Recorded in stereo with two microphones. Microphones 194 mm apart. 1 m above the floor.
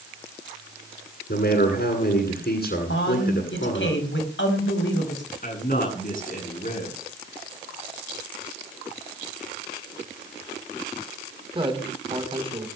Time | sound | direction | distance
1.3 | a man speaking | 60° left (ahead or behind) | 9.5 m
2.9 | a man speaking | 85° left | 7 m
5.4 | a man speaking | 50° left (ahead or behind) | 9 m
11.5 | a man speaking | 30° right (ahead or behind) | 4 m